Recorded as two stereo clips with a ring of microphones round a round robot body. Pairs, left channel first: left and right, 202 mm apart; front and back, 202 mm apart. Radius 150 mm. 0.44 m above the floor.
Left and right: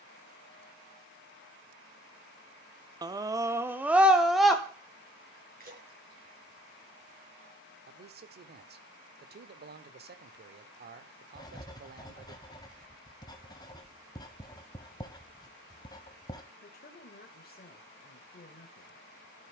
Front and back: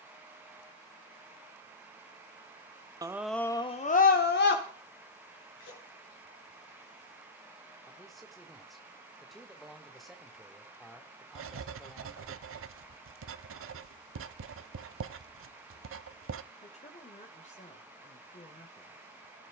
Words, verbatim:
Oh! At least six events. The two that belong to the second period are the conquest of the land by the... The trouble not yourself and fear nothing.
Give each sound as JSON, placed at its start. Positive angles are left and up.
{"t": 3.0, "sound": "a scream", "azimuth_deg": -135, "distance_m": 1.2}
{"t": 5.6, "sound": "a splash", "azimuth_deg": -45, "distance_m": 6.5}
{"t": 7.9, "sound": "a man speaking", "azimuth_deg": -90, "distance_m": 1.5}
{"t": 11.3, "sound": "writing", "azimuth_deg": 165, "distance_m": 1.0}
{"t": 16.6, "sound": "a woman speaking", "azimuth_deg": 55, "distance_m": 2.0}